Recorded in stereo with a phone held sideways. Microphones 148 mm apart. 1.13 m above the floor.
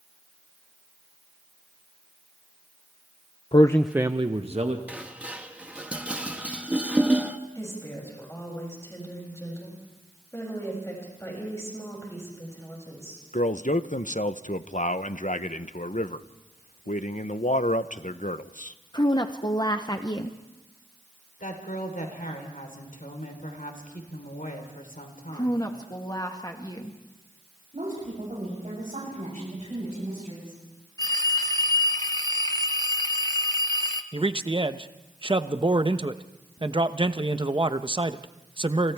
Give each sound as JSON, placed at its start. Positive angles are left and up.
{"t": 3.5, "sound": "a man speaking", "side_deg": 40, "distance_m": 0.7}
{"t": 4.9, "sound": "dishes clattering", "side_deg": -10, "distance_m": 1.1}
{"t": 7.5, "sound": "a woman speaking", "side_deg": 20, "distance_m": 7.0}
{"t": 13.3, "sound": "a man speaking", "side_deg": 65, "distance_m": 0.7}
{"t": 18.9, "sound": "a woman speaking", "side_deg": 30, "distance_m": 0.8}
{"t": 21.4, "sound": "a woman speaking", "side_deg": 75, "distance_m": 3.5}
{"t": 25.3, "sound": "a woman speaking", "side_deg": 25, "distance_m": 1.6}
{"t": 27.7, "sound": "a woman speaking", "side_deg": -50, "distance_m": 8.5}
{"t": 31.0, "sound": "a phone ringing", "side_deg": 25, "distance_m": 1.0}
{"t": 34.1, "sound": "a man speaking", "side_deg": -35, "distance_m": 0.8}